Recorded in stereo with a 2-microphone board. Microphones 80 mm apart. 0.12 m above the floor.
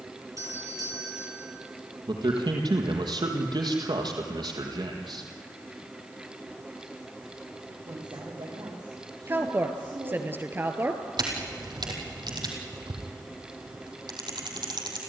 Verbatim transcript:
But there came to him a certain distrust of Mister Jenks. Calthorpe, said Mister Calthorpe.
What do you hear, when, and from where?
0.4 s a doorbell: 45° right (ahead or behind), 4.5 m
2.1 s a man speaking: 70° right (ahead or behind), 4.5 m
7.8 s a woman speaking: 60° right (ahead or behind), 8.5 m
9.3 s a woman speaking: 30° right (ahead or behind), 1.9 m
11.2 s a camera shutter: 65° right (ahead or behind), 4 m